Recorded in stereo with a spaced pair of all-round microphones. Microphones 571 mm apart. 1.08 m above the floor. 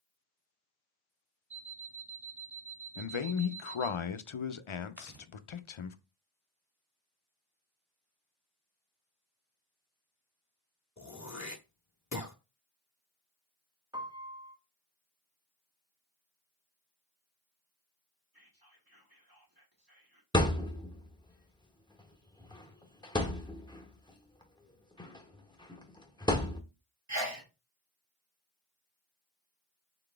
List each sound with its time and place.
1.5 s an alarm clock: 20° right (ahead or behind), 3 m
3.0 s a man speaking: 60° left (ahead or behind), 0.6 m
5.0 s chewing: 15° right (ahead or behind), 1.7 m
11.0 s throat clearing: 30° left (ahead or behind), 0.8 m
13.9 s a piano: 10° right (ahead or behind), 1.0 m
18.3 s whispering: 40° right (ahead or behind), 1.4 m
20.3 s a thud: 10° left (ahead or behind), 0.7 m
27.1 s a sneeze: 30° right (ahead or behind), 1.5 m